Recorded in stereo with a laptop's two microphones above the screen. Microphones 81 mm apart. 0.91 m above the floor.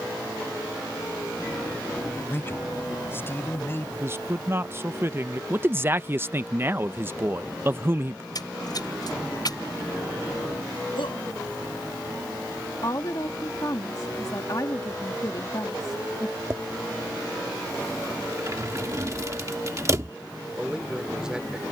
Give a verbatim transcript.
Lincoln, Stephen Naples could not so fittingly... What did Zacchaeus think now of his boy, of whom he... All that I can promise is that I will give him good advice. Only good resentment.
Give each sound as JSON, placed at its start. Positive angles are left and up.
{"t": 2.3, "sound": "a man speaking", "side_deg": 25}
{"t": 4.0, "sound": "a man speaking", "side_deg": -30}
{"t": 5.5, "sound": "a man speaking", "side_deg": -25}
{"t": 8.3, "sound": "a splash", "side_deg": 55}
{"t": 11.0, "sound": "a shout", "side_deg": 75}
{"t": 12.8, "sound": "a woman speaking", "side_deg": 45}
{"t": 16.5, "sound": "a drawer", "side_deg": -40}
{"t": 20.6, "sound": "a man speaking", "side_deg": -10}